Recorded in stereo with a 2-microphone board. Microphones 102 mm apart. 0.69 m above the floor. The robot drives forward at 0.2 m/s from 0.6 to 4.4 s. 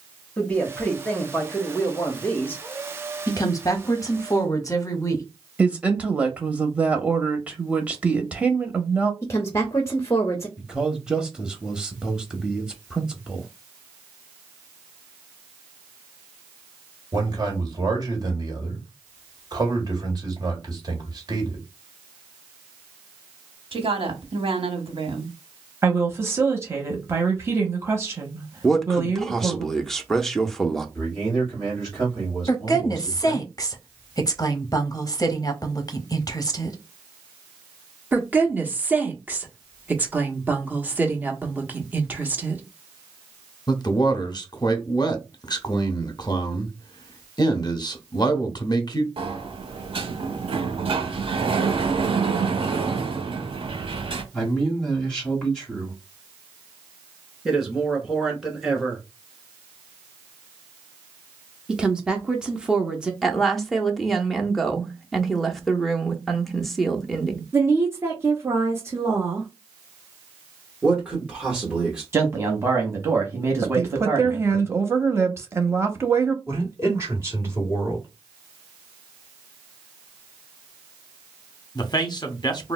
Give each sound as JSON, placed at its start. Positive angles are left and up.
{"t": 0.4, "sound": "a man speaking", "side_deg": 15, "distance_m": 0.9}
{"t": 3.3, "sound": "a woman speaking", "side_deg": 30, "distance_m": 0.7}
{"t": 5.6, "sound": "a woman speaking", "side_deg": -15, "distance_m": 0.5}
{"t": 9.2, "sound": "a woman speaking", "side_deg": 30, "distance_m": 0.6}
{"t": 10.6, "sound": "a man speaking", "side_deg": -10, "distance_m": 0.5}
{"t": 17.1, "sound": "a man speaking", "side_deg": -45, "distance_m": 1.4}
{"t": 23.7, "sound": "a woman speaking", "side_deg": -65, "distance_m": 1.1}
{"t": 25.8, "sound": "a woman speaking", "side_deg": -25, "distance_m": 0.7}
{"t": 28.6, "sound": "a man speaking", "side_deg": 5, "distance_m": 0.6}
{"t": 30.9, "sound": "a man speaking", "side_deg": 5, "distance_m": 1.6}
{"t": 32.5, "sound": "a woman speaking", "side_deg": 35, "distance_m": 0.6}
{"t": 38.1, "sound": "a woman speaking", "side_deg": -15, "distance_m": 0.8}
{"t": 43.7, "sound": "a man speaking", "side_deg": 45, "distance_m": 0.7}
{"t": 49.2, "sound": "a sliding door", "side_deg": -65, "distance_m": 0.7}
{"t": 54.3, "sound": "a man speaking", "side_deg": 5, "distance_m": 1.8}
{"t": 57.5, "sound": "a man speaking", "side_deg": -5, "distance_m": 0.9}
{"t": 61.7, "sound": "a woman speaking", "side_deg": -10, "distance_m": 0.6}
{"t": 63.2, "sound": "a woman speaking", "side_deg": 0, "distance_m": 0.6}
{"t": 67.5, "sound": "a woman speaking", "side_deg": -25, "distance_m": 0.6}
{"t": 70.8, "sound": "a man speaking", "side_deg": -10, "distance_m": 1.2}
{"t": 72.1, "sound": "a man speaking", "side_deg": -30, "distance_m": 0.9}
{"t": 73.6, "sound": "a woman speaking", "side_deg": -25, "distance_m": 0.6}
{"t": 76.5, "sound": "a man speaking", "side_deg": -30, "distance_m": 1.6}
{"t": 81.8, "sound": "a man speaking", "side_deg": 45, "distance_m": 0.7}